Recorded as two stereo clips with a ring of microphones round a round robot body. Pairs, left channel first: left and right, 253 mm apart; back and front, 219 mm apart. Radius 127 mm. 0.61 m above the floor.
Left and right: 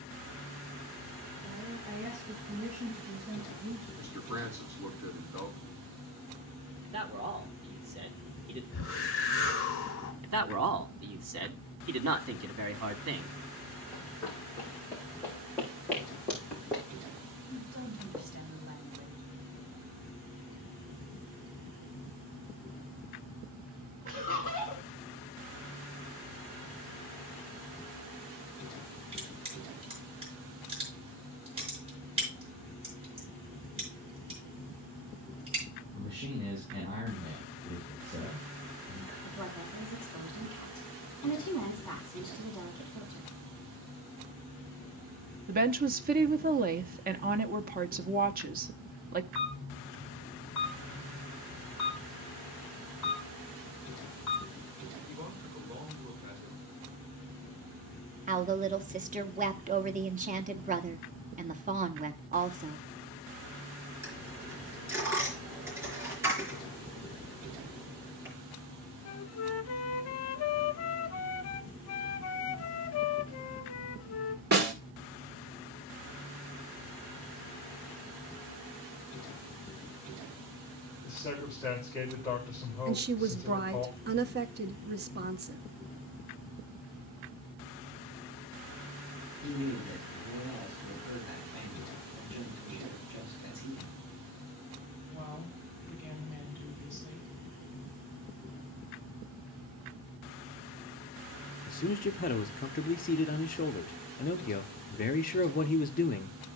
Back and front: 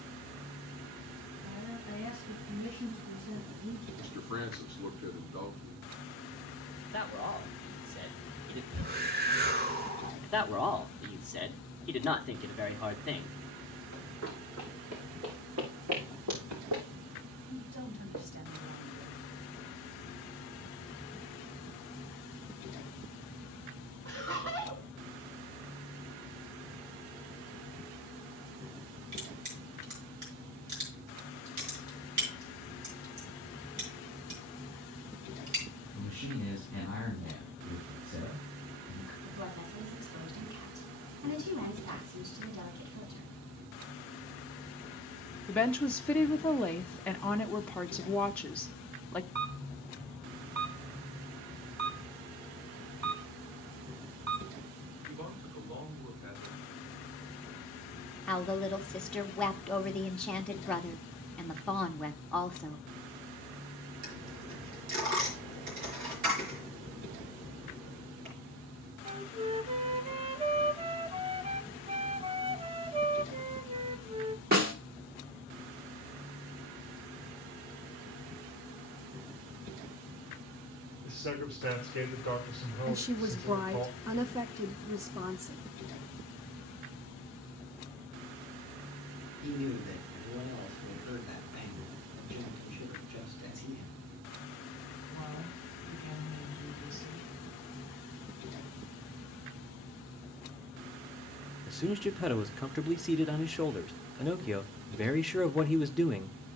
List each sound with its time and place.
1.4 s a woman speaking: 40° right, 6 m; by 3.9 s 45° right, 4 m
4.0 s a man speaking: 10° right, 5 m
6.8 s a man speaking: 25° right, 1.9 m
8.7 s a whoosh: 50° left, 1.1 m
10.2 s a man speaking: 85° right, 1.4 m
13.9 s running footsteps: 20° left, 3.5 m; by 18.2 s 5° right, 6.5 m
17.5 s a woman speaking: 40° right, 4 m
24.1 s laughter: 30° left, 4 m
29.1 s crushing: 20° right, 4.5 m
36.0 s a man speaking: 40° right, 5.5 m
39.2 s a woman speaking: 5° left, 5 m
45.5 s a woman speaking: 100° right, 0.7 m
49.4 s a camera shutter: 45° left, 3.5 m
55.1 s a man speaking: 20° right, 6 m
58.3 s a woman speaking: 100° right, 0.9 m
64.0 s a dropped coin: 10° right, 4.5 m
69.0 s a flute: 65° left, 0.6 m
74.5 s a snare drum: 45° right, 1.9 m
81.0 s a man speaking: 15° left, 3 m
82.9 s a woman speaking: 70° right, 0.8 m
89.4 s a man speaking: 20° right, 6.5 m
95.1 s a woman speaking: 10° right, 4 m
101.7 s a man speaking: 90° left, 0.6 m